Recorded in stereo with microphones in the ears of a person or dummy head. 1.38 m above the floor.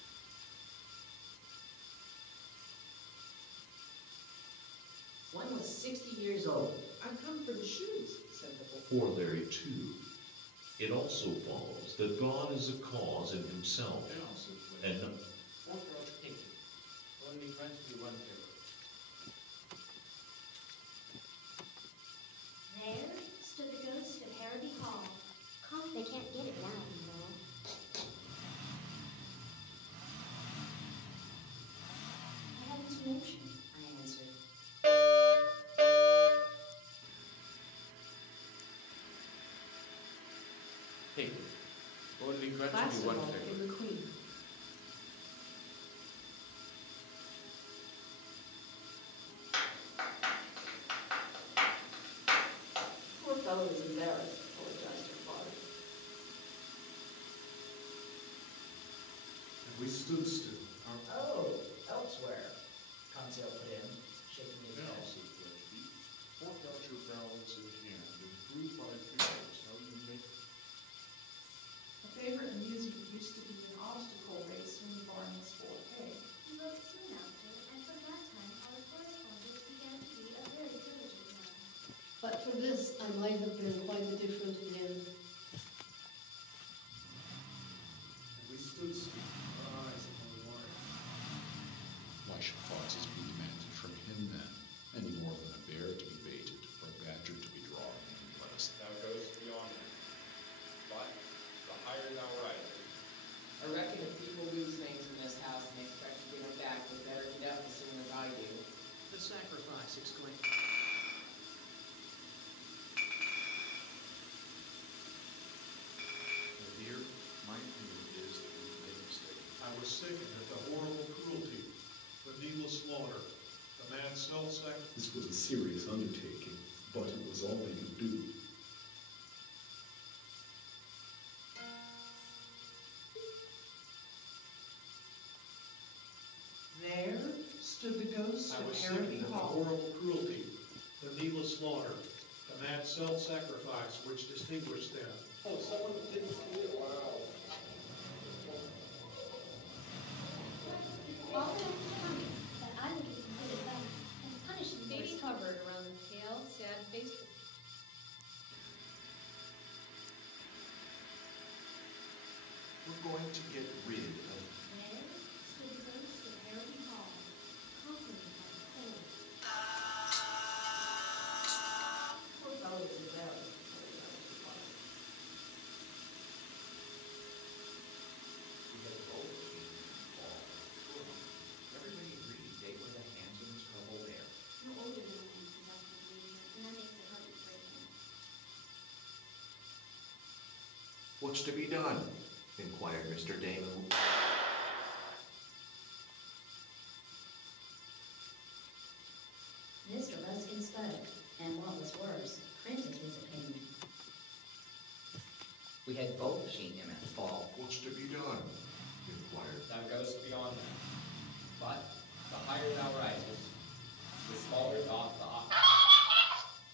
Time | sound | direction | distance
5.3 | a man speaking | 60° right (ahead or behind) | 0.8 m
7.0 | a woman speaking | 45° left (ahead or behind) | 1.5 m
8.9 | a man speaking | 60° right (ahead or behind) | 0.6 m
14.1 | a man speaking | 60° left (ahead or behind) | 1.5 m
16.2 | a man speaking | 35° left (ahead or behind) | 1.2 m
22.7 | a woman speaking | 15° left (ahead or behind) | 1.5 m
25.9 | a woman speaking | 20° left (ahead or behind) | 0.6 m
27.6 | writing | 60° left (ahead or behind) | 1.2 m
32.6 | a woman speaking | 75° left (ahead or behind) | 1.2 m
34.8 | a fire alarm | 35° right (ahead or behind) | 0.8 m
41.2 | a man speaking | 50° left (ahead or behind) | 0.6 m
42.7 | a woman speaking | 45° left (ahead or behind) | 0.8 m
49.5 | a clap | centre (ahead or behind) | 1.4 m
53.1 | a woman speaking | centre (ahead or behind) | 1.6 m
59.6 | a man speaking | 55° left (ahead or behind) | 1.2 m
61.0 | a man speaking | 45° left (ahead or behind) | 2 m
64.7 | a man speaking | 50° left (ahead or behind) | 0.6 m
69.2 | breaking glass | 25° right (ahead or behind) | 0.5 m
72.0 | a woman speaking | 70° left (ahead or behind) | 1.1 m
76.5 | a woman speaking | 85° left | 1.6 m
82.2 | a woman speaking | 30° left (ahead or behind) | 1.4 m
88.4 | a man speaking | 50° right (ahead or behind) | 1.1 m
92.2 | a man speaking | 60° left (ahead or behind) | 0.6 m
98.8 | a man speaking | 15° left (ahead or behind) | 2 m
103.6 | a woman speaking | 25° left (ahead or behind) | 0.8 m
109.1 | a man speaking | 70° right (ahead or behind) | 0.6 m
110.4 | a clink | 5° left (ahead or behind) | 1.4 m
116.6 | a man speaking | 5° right (ahead or behind) | 0.5 m
119.6 | a man speaking | 70° left (ahead or behind) | 1.4 m
125.0 | a man speaking | 45° left (ahead or behind) | 1.6 m
131.6 | a guitar | 65° left (ahead or behind) | 2 m
133.2 | a cowbell | 45° left (ahead or behind) | 0.7 m
136.7 | a woman speaking | 20° left (ahead or behind) | 1.7 m
138.5 | a man speaking | 40° left (ahead or behind) | 1.1 m
145.4 | a microwave | 30° left (ahead or behind) | 0.9 m
151.3 | a woman speaking | 35° left (ahead or behind) | 1.2 m
154.9 | a woman speaking | 30° left (ahead or behind) | 0.7 m
162.8 | a man speaking | 45° left (ahead or behind) | 0.9 m
164.7 | a woman speaking | 10° left (ahead or behind) | 0.7 m
169.4 | singing | 60° left (ahead or behind) | 0.6 m
172.2 | a woman speaking | 40° left (ahead or behind) | 2 m
178.7 | a man speaking | 10° right (ahead or behind) | 1.3 m
184.6 | a woman speaking | 70° left (ahead or behind) | 1.8 m
191.2 | a man speaking | 5° right (ahead or behind) | 0.6 m
193.9 | a clap | 35° right (ahead or behind) | 0.6 m
199.8 | a woman speaking | centre (ahead or behind) | 1.6 m
205.9 | a man speaking | centre (ahead or behind) | 0.8 m
207.6 | a man speaking | 35° left (ahead or behind) | 1.4 m
209.7 | a man speaking | 70° left (ahead or behind) | 2.0 m
215.5 | a scream | 25° right (ahead or behind) | 0.9 m